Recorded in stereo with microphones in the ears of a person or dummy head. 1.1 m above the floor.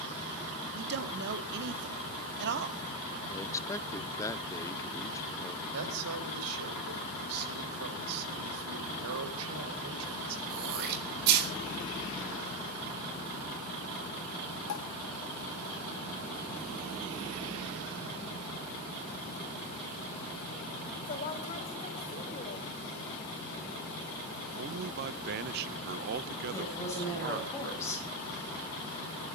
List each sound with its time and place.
0.7 s a man speaking: 65° right (ahead or behind), 2 m
3.3 s a man speaking: 15° left (ahead or behind), 0.8 m
5.7 s a man speaking: 85° right, 4 m
10.5 s throat clearing: 60° right (ahead or behind), 4 m
14.7 s a pop: 90° left, 1.7 m
21.0 s a woman speaking: 35° left (ahead or behind), 5 m
24.6 s a man speaking: 50° right (ahead or behind), 0.6 m
26.5 s a woman speaking: 15° left (ahead or behind), 9 m